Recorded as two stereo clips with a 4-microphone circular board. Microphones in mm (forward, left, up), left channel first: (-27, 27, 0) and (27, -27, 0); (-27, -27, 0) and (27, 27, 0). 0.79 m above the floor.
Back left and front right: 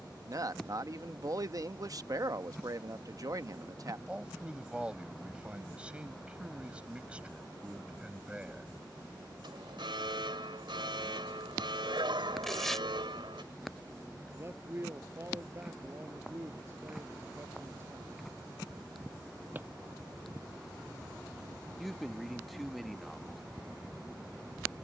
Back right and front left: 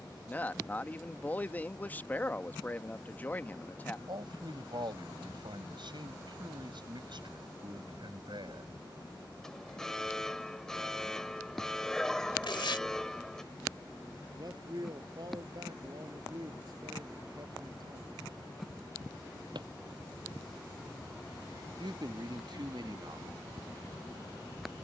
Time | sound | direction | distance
0.3 | a man speaking | 75° right | ?
4.1 | a man speaking | 30° left | ?
9.4 | an alarm | 50° right | ?
12.4 | tearing paper | 140° right | ?
14.3 | a man speaking | 15° left | ?
19.6 | a drawer | 20° left | ?
21.8 | a man speaking | 45° left | ?